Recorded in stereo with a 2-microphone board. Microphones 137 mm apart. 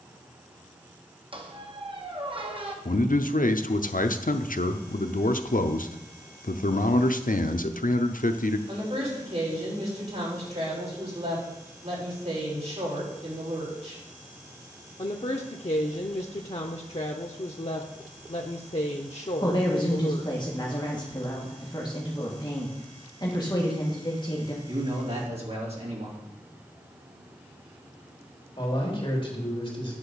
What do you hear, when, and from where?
1.3 s a squeak: 40° right (ahead or behind), 1.1 m
2.9 s a man speaking: 85° left, 0.6 m
8.7 s a woman speaking: 55° right (ahead or behind), 4 m
15.0 s a woman speaking: 50° left (ahead or behind), 0.6 m
19.4 s a woman speaking: 30° left (ahead or behind), 1.4 m
24.6 s a man speaking: 50° right (ahead or behind), 2.5 m
28.6 s a man speaking: 40° left (ahead or behind), 3.5 m